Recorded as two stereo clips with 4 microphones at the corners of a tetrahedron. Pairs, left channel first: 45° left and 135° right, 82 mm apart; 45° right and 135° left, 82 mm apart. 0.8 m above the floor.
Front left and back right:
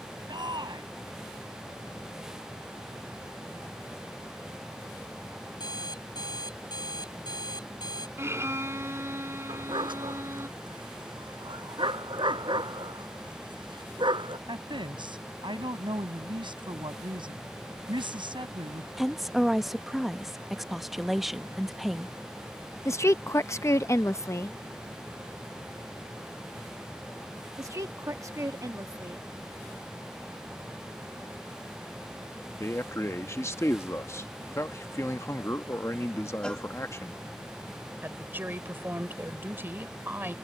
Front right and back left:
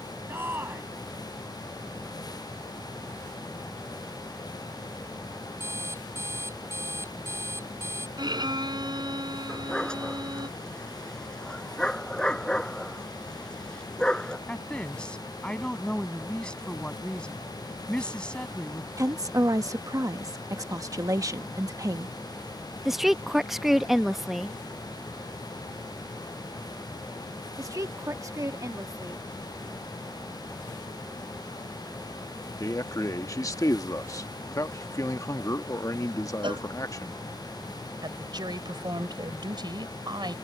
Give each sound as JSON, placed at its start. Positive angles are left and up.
{"t": 0.3, "sound": "a shout", "azimuth_deg": -160}
{"t": 5.6, "sound": "an alarm clock", "azimuth_deg": 80}
{"t": 8.2, "sound": "a violin", "azimuth_deg": 165}
{"t": 9.5, "sound": "a dog barking", "azimuth_deg": -125}
{"t": 14.5, "sound": "a woman speaking", "azimuth_deg": -125}
{"t": 19.0, "sound": "a woman speaking", "azimuth_deg": 135}
{"t": 22.9, "sound": "a woman speaking", "azimuth_deg": 50}
{"t": 27.6, "sound": "a woman speaking", "azimuth_deg": 180}
{"t": 32.6, "sound": "a man speaking", "azimuth_deg": -5}
{"t": 36.4, "sound": "a cowbell", "azimuth_deg": 125}
{"t": 38.0, "sound": "a woman speaking", "azimuth_deg": 160}